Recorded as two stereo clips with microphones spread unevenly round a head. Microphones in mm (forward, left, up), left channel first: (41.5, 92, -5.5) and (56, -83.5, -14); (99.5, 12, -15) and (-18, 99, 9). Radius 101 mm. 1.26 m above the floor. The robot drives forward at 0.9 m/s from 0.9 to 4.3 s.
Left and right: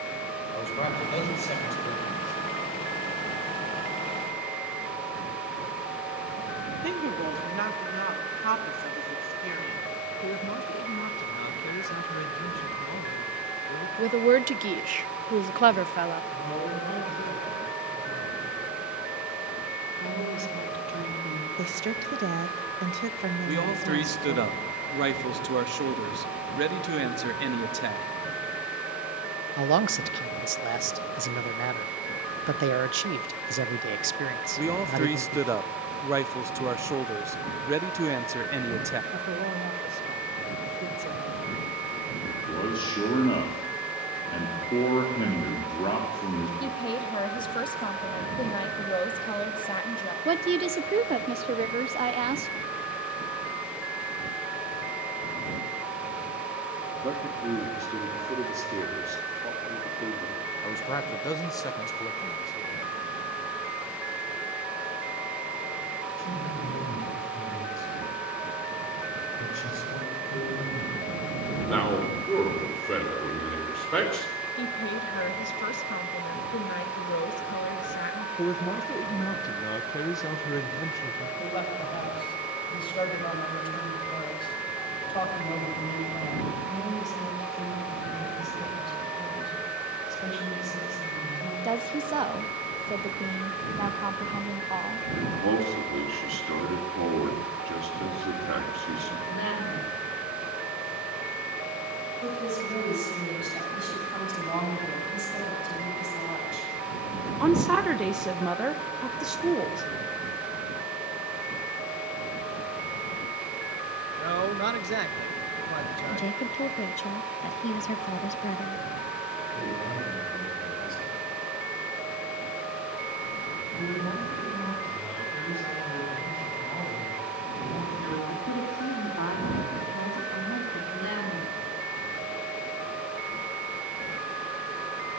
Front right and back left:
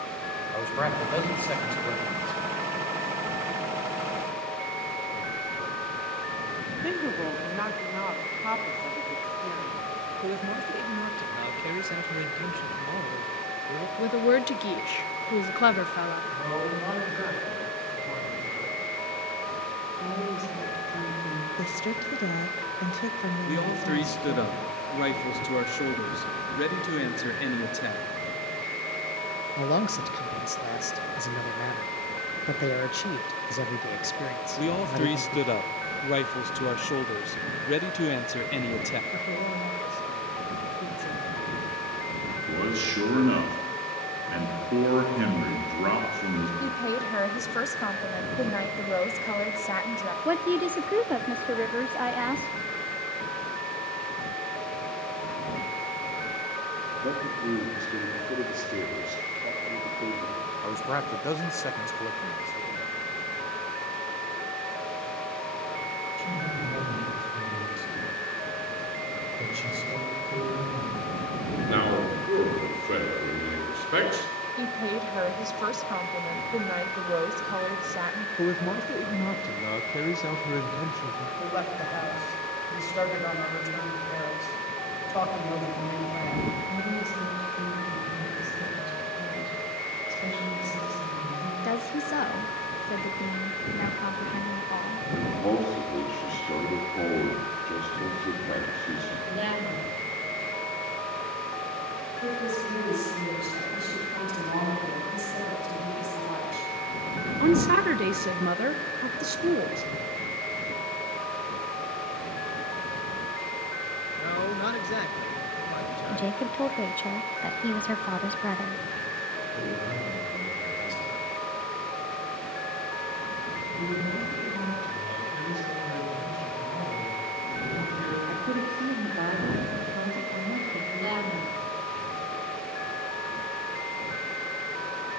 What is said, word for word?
I was trying for thirty seconds ago. Pickleball is not not opposite of experience. It was mostly knocked about carries out the intention tomorrow. With a word to Guiche, who is a clever fella. No, not exactly. They stripped the dog and took from them. We all three stood up, rifles to our shoulders, ready to answer any attack. How long such combats last is another matter, but they are achieved as everyday experience. We all three stood up, rifles to our shoulders, ready to answer any attack. Was sure enough, and poor Henry dropped from his... He paid her his first compliment the night the rose-colored satin dress... What do you disapprove of, Mister Rivers? I asked. Doctor Poole stood at the foot of the stairs, talking with the playground. I was trapped a dozen seconds collecting this. But she spoke clearly. Now, good fellow in all respects. He paid her his first compliment the night the rose-colored satin... But with Martha Ignatova carries out her intention. We left the house. We started on our return to Paris, talking over the new plan. Does he so? Said the Queen, now comprehending all. Impulsively she started forward, just as the taxi... Now, it was very serious that we should come to Longbourn instead of to Lucas Lodge. On Saturday, said Mother, at the schools. No, not exactly. Jacob told Rachel that he was her father's brother.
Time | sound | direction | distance
0.5 | a man speaking | 40° left | 6.5 m
6.8 | a woman speaking | 135° right | 2 m
10.2 | a man speaking | 115° left | 1.2 m
14.0 | a woman speaking | 40° right | 0.6 m
16.3 | a man speaking | 65° left | 7.5 m
20.0 | a woman speaking | 115° right | 3 m
21.6 | a woman speaking | 60° right | 1.3 m
23.4 | a man speaking | 65° right | 1.6 m
29.6 | a man speaking | 75° right | 0.7 m
34.6 | a man speaking | 15° right | 0.6 m
39.1 | a man speaking | 55° right | 1.6 m
42.3 | a man speaking | 165° left | 3 m
46.6 | a woman speaking | 30° left | 2.5 m
50.2 | a woman speaking | 130° right | 0.6 m
57.0 | a man speaking | 160° right | 3 m
60.6 | a man speaking | 25° left | 1.1 m
66.2 | a man speaking | 95° left | 6.5 m
71.7 | a man speaking | straight behind | 3.5 m
74.6 | a woman speaking | 80° left | 1.9 m
78.4 | a man speaking | 25° left | 1.2 m
81.4 | a man speaking | 30° left | 6 m
86.7 | a woman speaking | 175° right | 6 m
91.6 | a woman speaking | 20° right | 1.6 m
95.2 | a man speaking | 105° right | 3 m
99.3 | a woman speaking | 95° left | 7 m
102.2 | a woman speaking | 170° right | 10 m
107.4 | a woman speaking | 170° right | 1.2 m
114.2 | a man speaking | 60° right | 1.0 m
116.1 | a woman speaking | 45° left | 0.7 m
119.5 | a man speaking | 145° left | 6 m
123.8 | a man speaking | 175° left | 7 m
128.3 | a woman speaking | 125° left | 3 m
130.9 | a woman speaking | 80° left | 9 m